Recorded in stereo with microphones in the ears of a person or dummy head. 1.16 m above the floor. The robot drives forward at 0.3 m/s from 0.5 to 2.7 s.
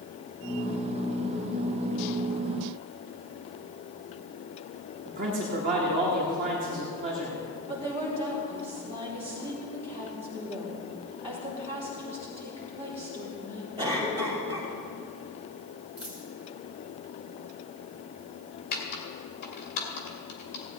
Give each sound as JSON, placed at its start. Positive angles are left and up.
{"t": 5.0, "sound": "a man speaking", "side_deg": -35, "distance_m": 1.7}
{"t": 7.7, "sound": "a woman speaking", "side_deg": -15, "distance_m": 4.0}
{"t": 13.8, "sound": "a cough", "side_deg": -15, "distance_m": 4.5}
{"t": 16.0, "sound": "a dropped coin", "side_deg": 0, "distance_m": 4.5}
{"t": 18.7, "sound": "typing on a keyboard", "side_deg": 45, "distance_m": 1.9}